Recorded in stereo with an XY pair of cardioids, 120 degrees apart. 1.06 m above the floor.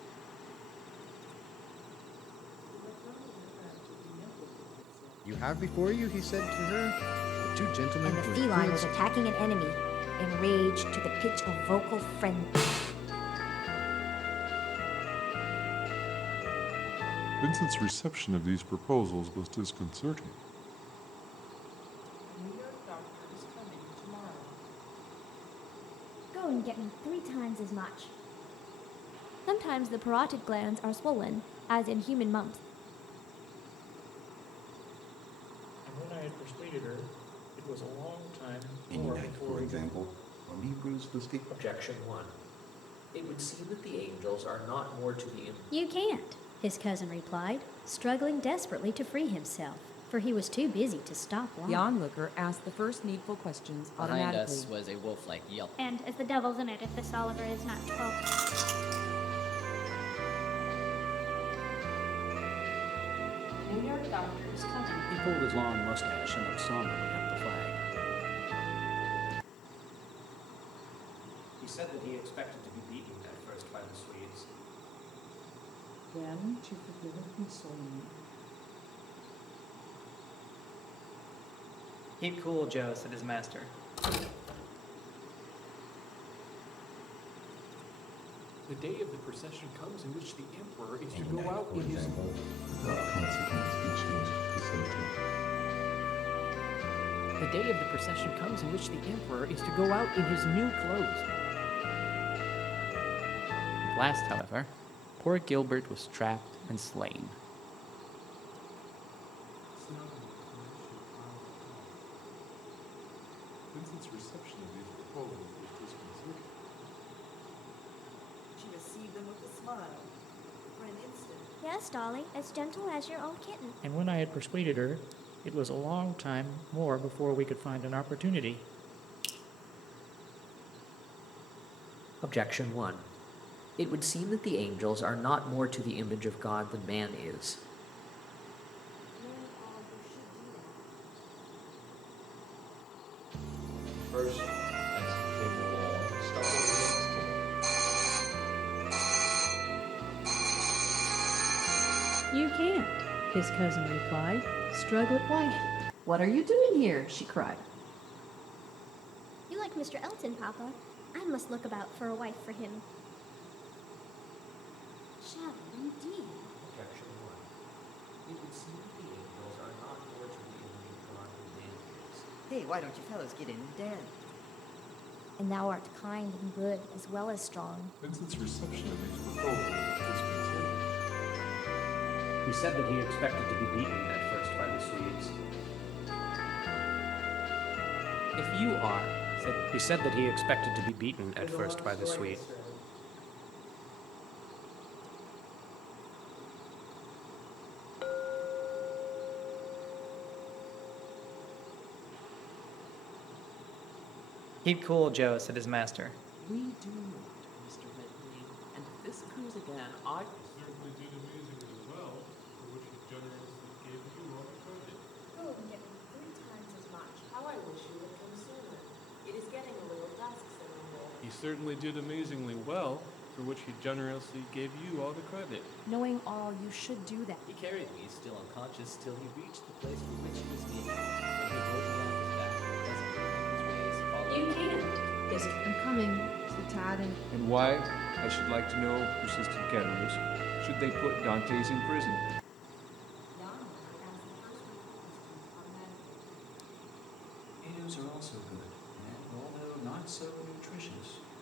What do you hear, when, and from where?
2.7 s a woman speaking: 65° left, 7 m; by 5.2 s 75° left, 6.5 m
5.2 s a man speaking: 45° left, 0.5 m
8.1 s a woman speaking: 50° left, 0.9 m
12.6 s a snare drum: 10° left, 1.7 m
17.4 s a man speaking: 15° right, 0.6 m
22.3 s a woman speaking: 55° left, 4.5 m
26.3 s a woman speaking: 50° left, 1.1 m
29.5 s a woman speaking: 70° left, 0.5 m
35.9 s a man speaking: 55° left, 3.5 m
38.9 s a man speaking: 70° right, 1.7 m
41.5 s a man speaking: 65° left, 4 m
45.7 s a woman speaking: 10° left, 1.0 m
51.7 s a woman speaking: 45° left, 0.6 m
54.0 s a man speaking: 50° left, 0.9 m
55.8 s a woman speaking: 5° left, 1.5 m
58.2 s chewing: 65° right, 2.5 m
63.6 s a woman speaking: 65° left, 6 m
65.1 s a man speaking: 25° right, 1.7 m
71.6 s a man speaking: 70° left, 5 m
76.1 s a woman speaking: 40° right, 1.4 m
82.2 s a man speaking: 5° right, 1.8 m
84.0 s tearing paper: 70° left, 8.5 m
88.7 s a man speaking: straight ahead, 2 m
91.1 s a man speaking: 60° left, 5.5 m
92.7 s a man speaking: 55° left, 5.5 m
97.4 s a man speaking: 30° left, 0.8 m
103.8 s a man speaking: 10° right, 0.6 m
109.7 s a man speaking: 65° left, 7.5 m
113.7 s a man speaking: 60° left, 3 m
118.6 s a woman speaking: 65° left, 3.5 m
121.6 s a woman speaking: 20° left, 0.8 m
123.8 s a man speaking: 45° right, 0.8 m
129.2 s dripping: 10° left, 1.1 m
132.2 s a man speaking: straight ahead, 1.4 m
139.2 s a woman speaking: 65° left, 3 m
144.0 s a man speaking: 55° right, 3 m
146.4 s a doorbell: 30° right, 2 m
152.3 s a woman speaking: straight ahead, 0.5 m
155.3 s a woman speaking: 50° right, 1.0 m
159.5 s a woman speaking: 15° right, 1.3 m
165.2 s a woman speaking: 40° left, 2.5 m
166.6 s a man speaking: 50° right, 3 m
172.5 s a woman speaking: 30° left, 1.4 m
175.4 s a woman speaking: 10° left, 0.8 m
178.0 s a man speaking: 65° left, 4 m
182.5 s a man speaking: 45° left, 1.9 m
188.4 s a man speaking: 25° left, 1.3 m
189.7 s a man speaking: 60° right, 0.7 m
191.4 s a man speaking: 65° left, 5.5 m
198.0 s a clink: 50° left, 0.7 m
204.7 s a man speaking: 60° right, 0.8 m
206.4 s a woman speaking: 20° left, 2 m
210.3 s a man speaking: 55° left, 5.5 m
215.3 s a woman speaking: 60° left, 5 m
217.3 s a woman speaking: 60° left, 5.5 m
221.2 s a man speaking: 10° left, 1.3 m
225.9 s a woman speaking: 55° left, 1.0 m
227.5 s a man speaking: 60° left, 2 m
234.3 s a woman speaking: 55° left, 4.5 m
235.7 s a woman speaking: 5° left, 1.1 m
237.3 s a man speaking: 55° right, 1.2 m
243.3 s a woman speaking: 60° left, 7 m
247.6 s a man speaking: 65° left, 5.5 m